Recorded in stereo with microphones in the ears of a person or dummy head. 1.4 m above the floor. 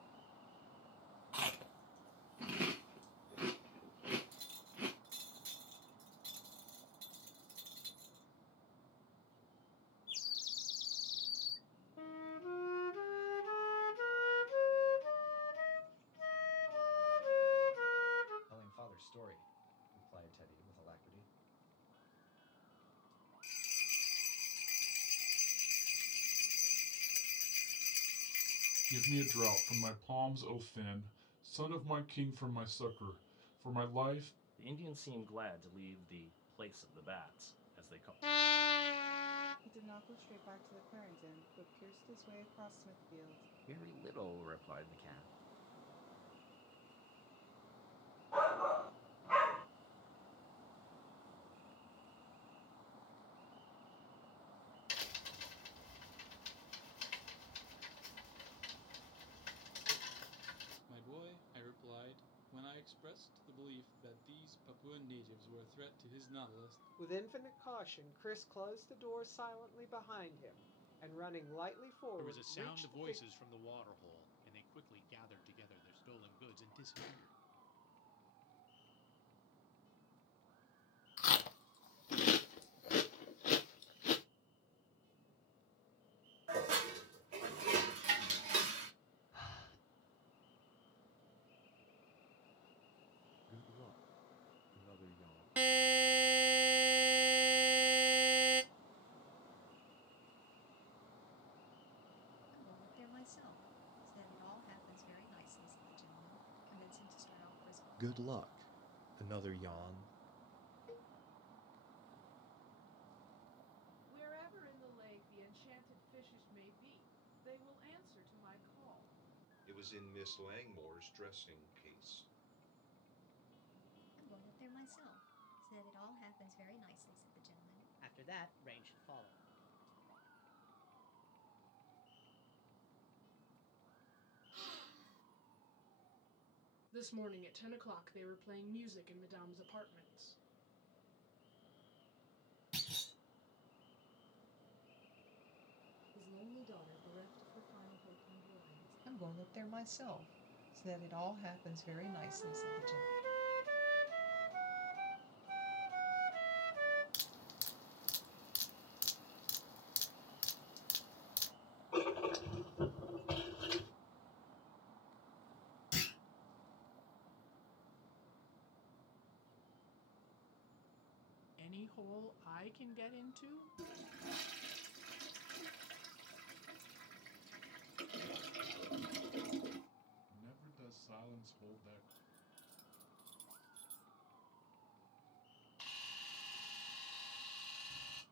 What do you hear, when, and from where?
1.3 s chewing: 10° right (ahead or behind), 0.7 m
4.3 s a clink: 55° right (ahead or behind), 1.8 m
10.1 s a bird: 50° left (ahead or behind), 0.8 m
12.0 s a flute: 35° left (ahead or behind), 1.2 m
18.5 s a man speaking: 30° left (ahead or behind), 1.6 m
23.4 s a bell: 70° left (ahead or behind), 0.8 m
28.9 s a man speaking: 45° right (ahead or behind), 2 m
34.6 s a man speaking: 10° right (ahead or behind), 0.7 m
38.2 s a trumpet: 35° left (ahead or behind), 0.6 m
39.6 s a woman speaking: 20° right (ahead or behind), 0.7 m
43.7 s a man speaking: 15° right (ahead or behind), 0.6 m
48.3 s a shout: 5° left (ahead or behind), 0.7 m
54.9 s a crack: 40° left (ahead or behind), 1.6 m
60.9 s a man speaking: 30° right (ahead or behind), 1.0 m
67.0 s a woman speaking: 10° left (ahead or behind), 0.8 m
72.2 s a man speaking: 65° left (ahead or behind), 0.6 m
77.0 s a gunshot: 50° left (ahead or behind), 0.5 m
81.2 s chewing: 45° left (ahead or behind), 0.6 m
86.5 s dishes clattering: 45° right (ahead or behind), 1.2 m
89.3 s breathing: 20° left (ahead or behind), 1.6 m
93.5 s a man speaking: 10° left (ahead or behind), 0.5 m
95.6 s a buzzer: 15° right (ahead or behind), 0.9 m
102.5 s a woman speaking: 75° left (ahead or behind), 1.3 m
108.0 s a man speaking: 25° right (ahead or behind), 0.6 m
110.9 s a cowbell: 10° left (ahead or behind), 0.6 m
114.1 s a woman speaking: 35° right (ahead or behind), 0.8 m
119.7 s a man speaking: 45° right (ahead or behind), 1.8 m
124.2 s a woman speaking: 65° left (ahead or behind), 1.2 m
128.0 s a man speaking: 40° left (ahead or behind), 0.6 m
134.5 s a gasp: 50° right (ahead or behind), 1.0 m
136.9 s a woman speaking: 75° right (ahead or behind), 1.8 m
142.7 s a clunk: 5° right (ahead or behind), 1.5 m
146.2 s a woman speaking: 35° right (ahead or behind), 2 m
149.1 s a woman speaking: 20° right (ahead or behind), 1.2 m
152.0 s a flute: 60° right (ahead or behind), 0.8 m
157.1 s dripping: 10° left (ahead or behind), 0.5 m
161.9 s writing: 15° left (ahead or behind), 1.9 m
165.9 s a clunk: 85° left, 1.6 m
171.6 s a woman speaking: 65° left (ahead or behind), 0.5 m
173.8 s a toilet flushing: 60° right (ahead or behind), 2.5 m
180.3 s a man speaking: 45° right (ahead or behind), 2 m
182.1 s keys jangling: 40° right (ahead or behind), 1.5 m
185.8 s a camera shutter: 5° left (ahead or behind), 1.8 m